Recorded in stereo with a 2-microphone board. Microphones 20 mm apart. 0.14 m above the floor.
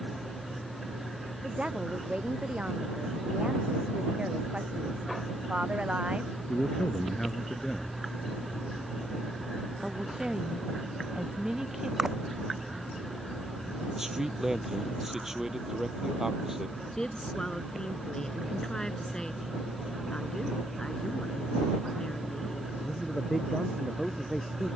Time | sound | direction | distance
1.4 | a woman speaking | 75° right (ahead or behind) | ?
6.5 | a man speaking | 30° left (ahead or behind) | ?
9.8 | a woman speaking | 35° right (ahead or behind) | ?
12.0 | a splash | 30° right (ahead or behind) | ?
14.0 | a man speaking | 20° right (ahead or behind) | ?
17.0 | a woman speaking | 40° left (ahead or behind) | ?
22.8 | a man speaking | centre (ahead or behind) | ?